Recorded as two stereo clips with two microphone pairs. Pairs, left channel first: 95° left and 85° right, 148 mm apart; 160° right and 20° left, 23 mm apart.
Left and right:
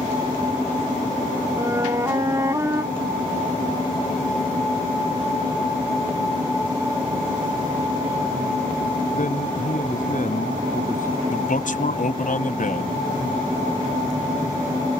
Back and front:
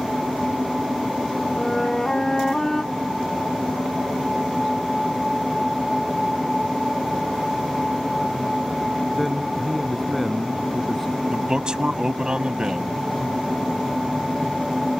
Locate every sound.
1.6 s a flute: 135° right
9.1 s a man speaking: 120° left
11.3 s a man speaking: 80° left